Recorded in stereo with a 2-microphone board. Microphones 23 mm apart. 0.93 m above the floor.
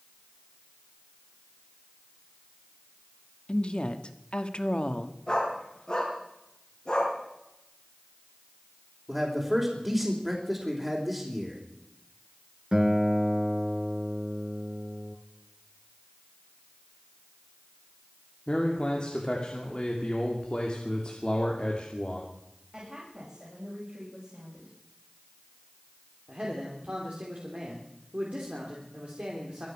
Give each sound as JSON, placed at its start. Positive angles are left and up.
{"t": 3.5, "sound": "a woman speaking", "side_deg": 45, "distance_m": 1.4}
{"t": 5.3, "sound": "a dog barking", "side_deg": 35, "distance_m": 5.0}
{"t": 9.1, "sound": "a man speaking", "side_deg": -15, "distance_m": 3.5}
{"t": 12.7, "sound": "a guitar", "side_deg": -40, "distance_m": 2.5}
{"t": 18.5, "sound": "a man speaking", "side_deg": 40, "distance_m": 2.5}
{"t": 22.7, "sound": "a woman speaking", "side_deg": -35, "distance_m": 5.5}
{"t": 26.3, "sound": "a man speaking", "side_deg": -60, "distance_m": 3.0}